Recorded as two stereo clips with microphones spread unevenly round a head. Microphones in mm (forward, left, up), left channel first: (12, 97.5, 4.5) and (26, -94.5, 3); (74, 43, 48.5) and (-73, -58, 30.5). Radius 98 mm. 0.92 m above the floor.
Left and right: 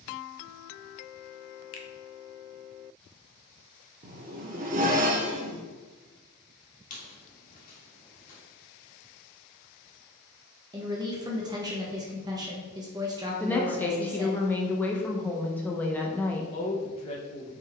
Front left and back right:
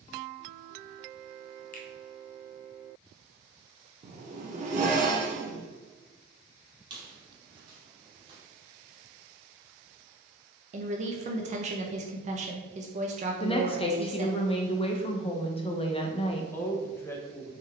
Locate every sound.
1.7 s a finger snap: 85° left, 0.6 m
4.0 s a zipper: 105° right, 0.5 m
6.9 s a squeak: 145° left, 1.0 m
10.7 s a woman speaking: 145° right, 0.6 m
13.4 s a woman speaking: 25° left, 0.6 m
16.5 s a man speaking: 110° left, 0.7 m